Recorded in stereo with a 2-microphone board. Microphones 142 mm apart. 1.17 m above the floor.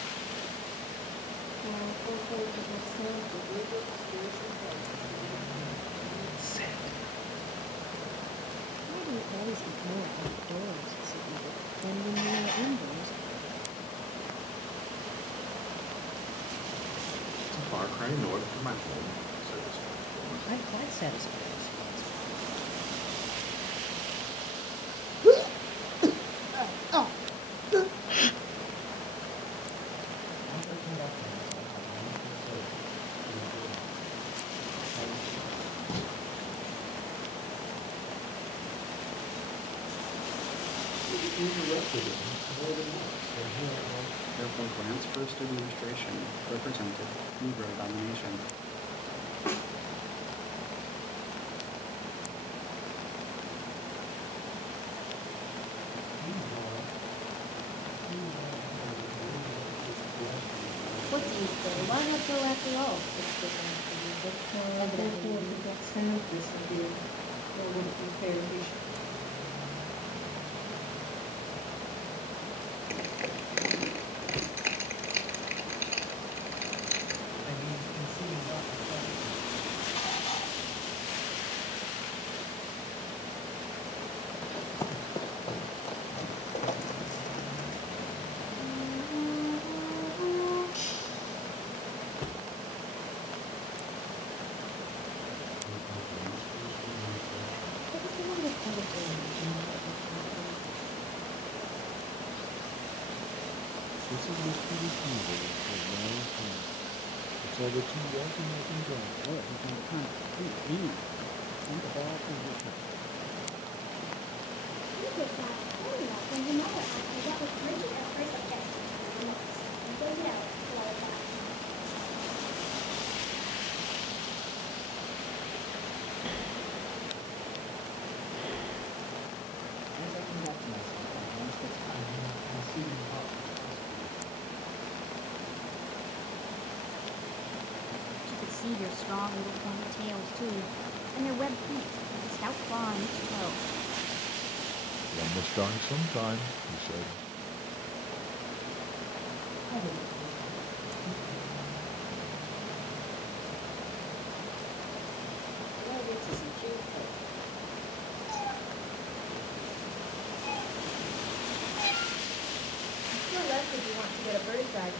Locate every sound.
1.6 s a woman speaking: 55° left (ahead or behind), 3 m
3.5 s a woman speaking: 30° right (ahead or behind), 3 m
6.4 s whispering: 75° left (ahead or behind), 1.9 m
8.9 s a woman speaking: 60° right (ahead or behind), 0.8 m
12.2 s dishes clattering: 65° left (ahead or behind), 2 m
17.4 s a man speaking: 10° left (ahead or behind), 3 m
20.5 s a man speaking: 65° left (ahead or behind), 1.0 m
25.2 s a shout: 25° right (ahead or behind), 0.6 m
28.1 s a gasp: 65° left (ahead or behind), 0.5 m
30.5 s a man speaking: 40° left (ahead or behind), 5.5 m
35.5 s writing: 50° left (ahead or behind), 4.5 m
41.1 s a man speaking: 40° left (ahead or behind), 3 m
44.4 s a man speaking: 10° left (ahead or behind), 1.5 m
49.5 s a snare drum: 15° left (ahead or behind), 2 m
56.2 s a man speaking: 60° left (ahead or behind), 6.5 m
61.1 s a woman speaking: 40° left (ahead or behind), 3.5 m
64.5 s a woman speaking: 70° left (ahead or behind), 2.5 m
72.9 s crushing: 15° right (ahead or behind), 2 m
77.4 s a man speaking: 15° left (ahead or behind), 6 m
80.0 s dishes clattering: 45° left (ahead or behind), 1.1 m
84.4 s running footsteps: 10° left (ahead or behind), 1.2 m; by 88.5 s 70° left (ahead or behind), 3 m
88.6 s a flute: 45° left (ahead or behind), 3.5 m
90.7 s breaking glass: 55° left (ahead or behind), 3.5 m
95.6 s a man speaking: 15° right (ahead or behind), 6 m
97.9 s a woman speaking: 5° left (ahead or behind), 2 m
104.1 s a man speaking: 40° right (ahead or behind), 0.5 m
109.2 s a man speaking: 40° left (ahead or behind), 0.6 m
114.9 s a woman speaking: 35° left (ahead or behind), 2.5 m
117.6 s a woman speaking: 85° left, 4.5 m
126.2 s breathing: 10° right (ahead or behind), 0.7 m
130.0 s a man speaking: 40° left (ahead or behind), 2 m
131.9 s a man speaking: 35° left (ahead or behind), 6 m
138.3 s a woman speaking: 5° left (ahead or behind), 1.0 m
145.1 s a man speaking: 10° right (ahead or behind), 0.5 m
149.7 s a woman speaking: 60° left (ahead or behind), 5.5 m
155.8 s a man speaking: 90° left, 3 m
158.3 s a cat meowing: 20° left (ahead or behind), 3.5 m
163.1 s a woman speaking: 5° right (ahead or behind), 5.5 m